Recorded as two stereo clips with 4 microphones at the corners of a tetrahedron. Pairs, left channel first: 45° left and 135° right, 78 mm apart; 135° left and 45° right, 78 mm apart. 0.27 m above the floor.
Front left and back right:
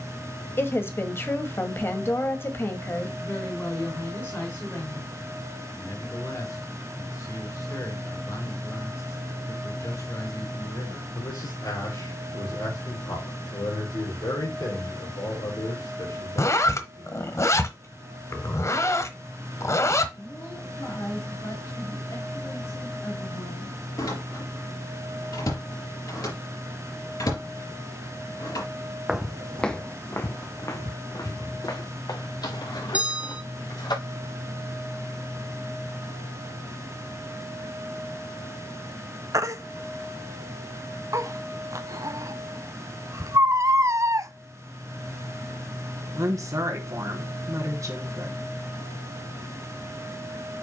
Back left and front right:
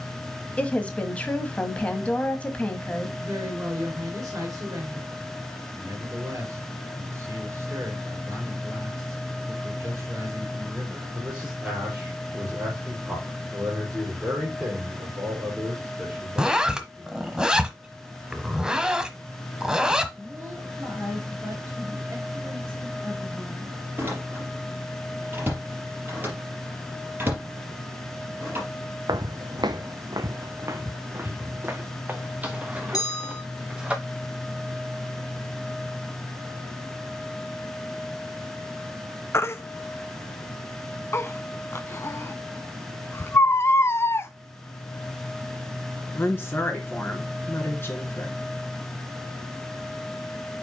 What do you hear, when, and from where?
0.6 s a woman speaking: 75° left, 1.5 m
3.2 s a woman speaking: 5° right, 3.5 m
5.8 s a man speaking: 5° left, 4.5 m
11.2 s a man speaking: 30° left, 5 m
16.4 s a zipper: 30° left, 1.1 m
20.1 s a woman speaking: 5° left, 4.5 m
24.0 s a door slam: 15° left, 4.5 m
29.1 s footsteps: 55° right, 0.8 m; by 33.9 s 30° left, 2.5 m
32.9 s a bell: 155° left, 1.4 m
39.3 s a baby crying: 175° right, 0.6 m
46.1 s a woman speaking: 170° right, 3 m